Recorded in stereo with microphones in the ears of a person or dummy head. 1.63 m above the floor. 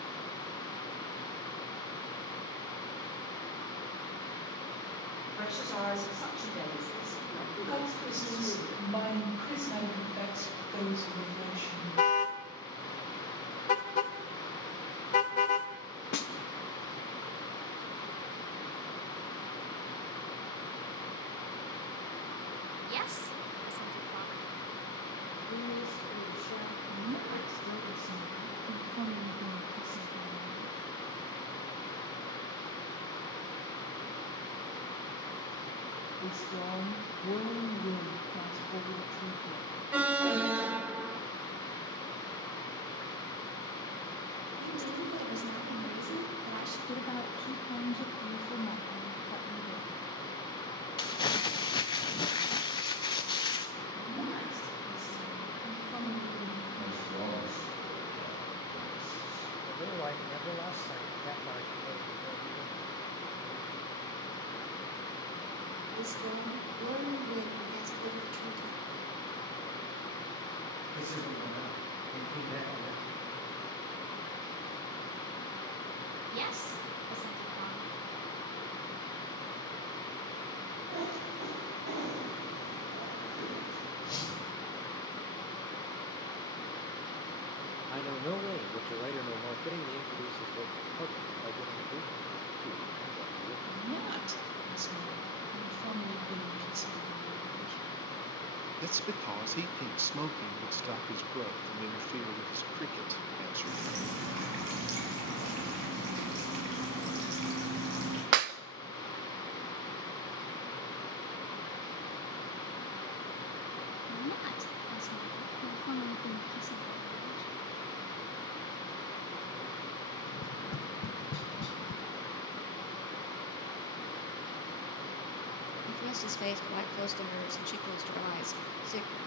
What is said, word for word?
Precious hours of such a day as this. God's crystals combine prismatic effects with those of reflection. Yes, assented Father. A strong, whirling wind passed over the treetop. You didn't know there was nothing reason that I should get about two pounds of beautiful mutton cut in a day. What? From the little light never lost sight of that large egg before the wind. A strong, whirling wind passed over the treetop. This isn't going on. And came back on that. Yes, assented Father. I know no way in which a writer may more fittingly introduce his work to the public than by giving a brief account, too, of what he wrote. Not, Miss May, would formerly been considered irreverent. That's because he thinks smoking would stop his growth and interfere with his cricket, answered May. Not, Miss Margaret, who had formerly been P C graduated. He thrust his face quite close to hers, and she closed her eyes. Sick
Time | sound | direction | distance
5.2 | a woman speaking | 5° right (ahead or behind) | 8 m
7.7 | a woman speaking | 15° right (ahead or behind) | 8.5 m
12.0 | a car horn | 45° left (ahead or behind) | 2 m
16.1 | a snare drum | 65° left (ahead or behind) | 1.4 m
22.9 | a woman speaking | 55° right (ahead or behind) | 0.6 m
25.5 | a woman speaking | 70° left (ahead or behind) | 1.5 m
26.9 | a woman speaking | 50° right (ahead or behind) | 2 m
36.2 | a woman speaking | 30° left (ahead or behind) | 1.7 m
39.9 | an alarm | 10° right (ahead or behind) | 1.0 m
44.6 | a woman speaking | 80° right | 9.5 m
46.9 | a woman speaking | 30° left (ahead or behind) | 3 m
51.0 | crumpling | 30° left (ahead or behind) | 0.9 m
53.9 | a woman speaking | 5° right (ahead or behind) | 7.5 m
56.8 | a man speaking | 25° right (ahead or behind) | 9 m
59.7 | a man speaking | 10° left (ahead or behind) | 1.6 m
66.0 | a woman speaking | 55° right (ahead or behind) | 5 m
70.9 | a man speaking | 20° right (ahead or behind) | 7.5 m
76.3 | a woman speaking | 50° right (ahead or behind) | 2.5 m
80.9 | a cat meowing | 45° right (ahead or behind) | 7.5 m
84.0 | a whoosh | 25° left (ahead or behind) | 4 m
87.9 | a man speaking | 5° left (ahead or behind) | 0.9 m
93.7 | a woman speaking | 35° right (ahead or behind) | 4 m
98.8 | a man speaking | 15° right (ahead or behind) | 0.6 m
103.7 | dripping | 75° right (ahead or behind) | 5 m
108.3 | a clap | 55° right (ahead or behind) | 0.9 m
114.1 | a woman speaking | 75° left (ahead or behind) | 0.6 m
120.3 | tapping | 65° left (ahead or behind) | 0.7 m
125.9 | a woman speaking | 40° left (ahead or behind) | 1.7 m